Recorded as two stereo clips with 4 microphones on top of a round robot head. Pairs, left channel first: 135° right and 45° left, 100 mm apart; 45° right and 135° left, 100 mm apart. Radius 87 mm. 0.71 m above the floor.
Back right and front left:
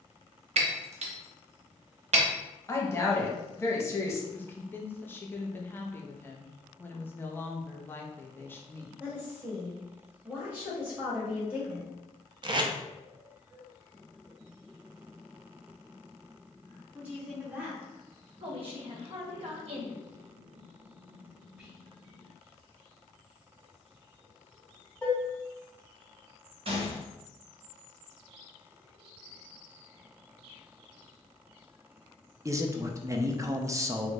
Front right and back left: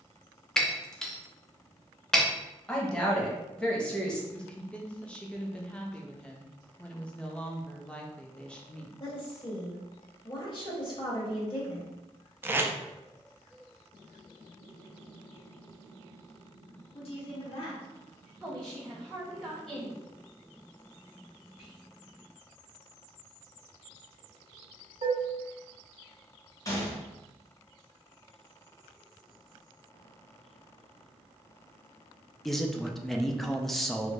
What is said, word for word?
I doubt it, very seriously. Was convinced that she could have been happy with him when it was no longer likely they should meet. Let's see. Why should his father be indignant? What do you think of that? Only she had hardly got in. Is it what many call a soul?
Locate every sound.
0.6 s breaking glass: 40° left, 0.5 m
2.7 s a woman speaking: 115° right, 1.1 m
4.3 s a woman speaking: 105° right, 0.6 m
9.0 s a woman speaking: 30° right, 1.7 m
12.4 s tape being pulled: 70° left, 0.5 m
16.9 s a woman speaking: 30° right, 1.3 m
18.4 s a woman speaking: 45° left, 1.4 m
21.6 s whispering: 35° right, 1.7 m
25.0 s dishes clattering: 150° left, 0.8 m
26.6 s a gunshot: 10° left, 0.6 m
32.5 s a man speaking: 40° left, 0.6 m